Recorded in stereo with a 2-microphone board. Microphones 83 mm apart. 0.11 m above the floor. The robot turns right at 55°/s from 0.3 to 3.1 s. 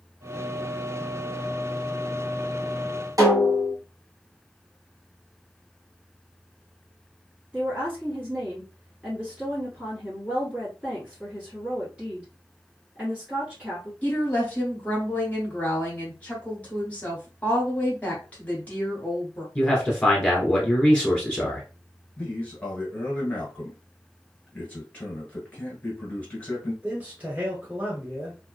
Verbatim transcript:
They were asking his name and bestowing upon him well-bred thanks for his heroic deed. And the Scotch cap... Peter left him grumbling and growling and chuckled to himself all the way back to the dear old brook. You have to find out what your resources are. These are the early Malcolm. It's a turnip that can't be produced except in... Thence to hail Columbia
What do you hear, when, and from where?
3.2 s a snare drum: 45° right (ahead or behind), 1.2 m
7.5 s a woman speaking: 15° right (ahead or behind), 1.2 m
14.0 s a woman speaking: 15° left (ahead or behind), 1.2 m
19.6 s a man speaking: 15° left (ahead or behind), 1.1 m
22.2 s a man speaking: 20° left (ahead or behind), 1.5 m
26.8 s a man speaking: 15° right (ahead or behind), 1.1 m